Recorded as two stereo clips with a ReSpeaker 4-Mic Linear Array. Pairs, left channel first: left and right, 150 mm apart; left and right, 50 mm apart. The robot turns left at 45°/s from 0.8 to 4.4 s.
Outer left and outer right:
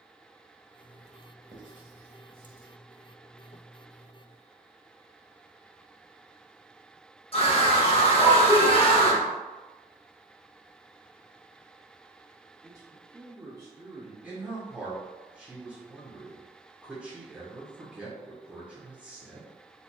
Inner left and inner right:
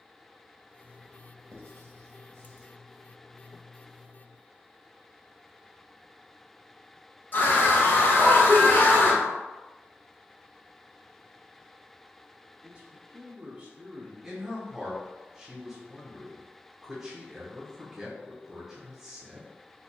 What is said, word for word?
In her heart, she was wondering, could she ever forget what Bertram had said?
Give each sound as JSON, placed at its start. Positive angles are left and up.
{"t": 1.5, "sound": "writing", "side_deg": -60, "distance_m": 0.9}
{"t": 7.3, "sound": "a scream", "side_deg": 40, "distance_m": 1.0}
{"t": 12.6, "sound": "a man speaking", "side_deg": -20, "distance_m": 0.9}
{"t": 14.2, "sound": "a man speaking", "side_deg": -10, "distance_m": 1.4}